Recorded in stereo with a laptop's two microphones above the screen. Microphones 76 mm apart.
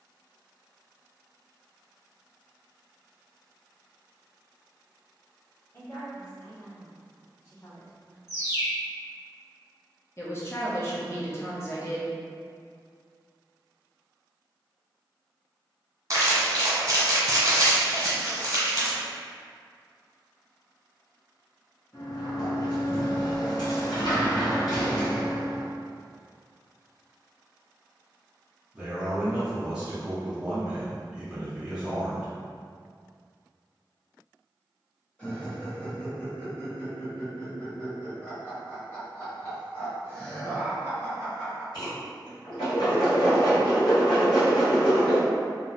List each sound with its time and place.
5.7 s a woman speaking: 40° left (ahead or behind), 1.0 m
8.3 s a bird: 40° left (ahead or behind), 1.4 m
10.2 s a woman speaking: 35° left (ahead or behind), 0.6 m
16.1 s crumpling: 45° right (ahead or behind), 1.2 m
21.9 s a sliding door: 55° left (ahead or behind), 0.8 m
28.7 s a man speaking: 10° right (ahead or behind), 0.8 m
35.2 s laughter: 15° left (ahead or behind), 0.7 m
41.7 s a whoosh: 70° left (ahead or behind), 1.3 m